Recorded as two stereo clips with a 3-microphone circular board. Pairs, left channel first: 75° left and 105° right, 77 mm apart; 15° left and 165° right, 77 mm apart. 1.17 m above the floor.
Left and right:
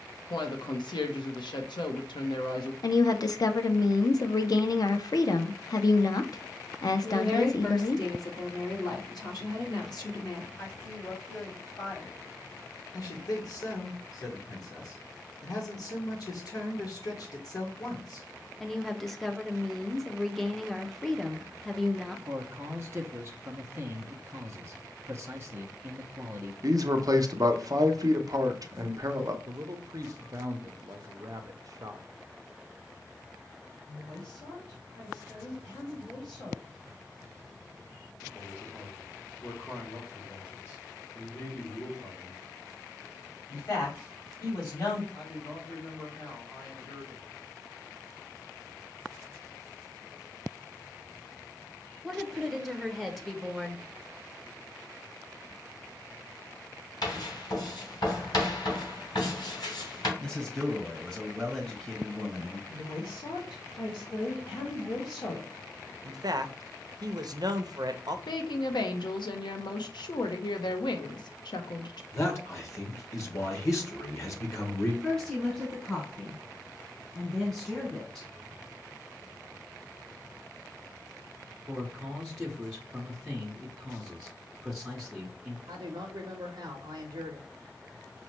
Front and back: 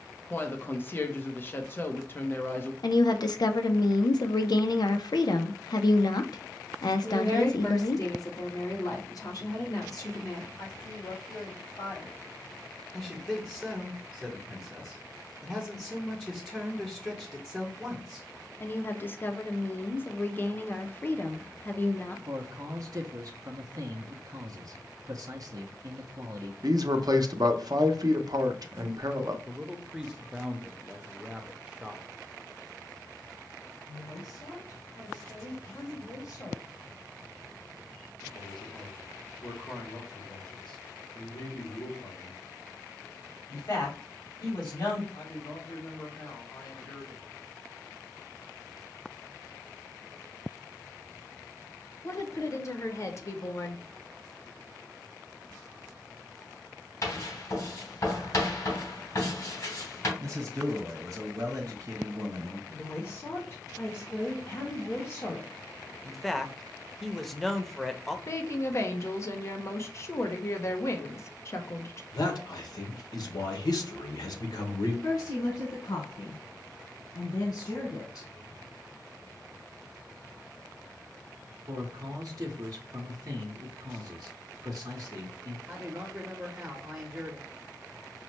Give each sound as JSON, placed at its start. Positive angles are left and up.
{"t": 0.3, "sound": "a woman speaking", "azimuth_deg": 80, "distance_m": 0.8}
{"t": 2.8, "sound": "a woman speaking", "azimuth_deg": 40, "distance_m": 0.5}
{"t": 7.0, "sound": "a woman speaking", "azimuth_deg": 50, "distance_m": 1.5}
{"t": 10.6, "sound": "a woman speaking", "azimuth_deg": 40, "distance_m": 3.0}
{"t": 12.9, "sound": "a man speaking", "azimuth_deg": 95, "distance_m": 1.0}
{"t": 18.6, "sound": "a woman speaking", "azimuth_deg": -10, "distance_m": 0.5}
{"t": 22.3, "sound": "a man speaking", "azimuth_deg": -155, "distance_m": 0.5}
{"t": 26.6, "sound": "a man speaking", "azimuth_deg": -135, "distance_m": 0.6}
{"t": 29.4, "sound": "a man speaking", "azimuth_deg": -90, "distance_m": 0.6}
{"t": 33.9, "sound": "a woman speaking", "azimuth_deg": 55, "distance_m": 3.0}
{"t": 38.2, "sound": "a man speaking", "azimuth_deg": 25, "distance_m": 2.5}
{"t": 43.5, "sound": "a man speaking", "azimuth_deg": 40, "distance_m": 3.0}
{"t": 45.1, "sound": "a man speaking", "azimuth_deg": 40, "distance_m": 3.0}
{"t": 52.0, "sound": "a woman speaking", "azimuth_deg": -15, "distance_m": 0.6}
{"t": 57.0, "sound": "writing", "azimuth_deg": 55, "distance_m": 3.0}
{"t": 60.2, "sound": "a man speaking", "azimuth_deg": 165, "distance_m": 1.3}
{"t": 62.7, "sound": "a woman speaking", "azimuth_deg": 70, "distance_m": 1.7}
{"t": 66.0, "sound": "a man speaking", "azimuth_deg": -75, "distance_m": 0.5}
{"t": 68.3, "sound": "a woman speaking", "azimuth_deg": 65, "distance_m": 0.8}
{"t": 72.1, "sound": "a man speaking", "azimuth_deg": 30, "distance_m": 1.3}
{"t": 75.0, "sound": "a woman speaking", "azimuth_deg": 0, "distance_m": 1.1}
{"t": 81.7, "sound": "a man speaking", "azimuth_deg": 170, "distance_m": 0.9}
{"t": 85.7, "sound": "a man speaking", "azimuth_deg": -105, "distance_m": 0.7}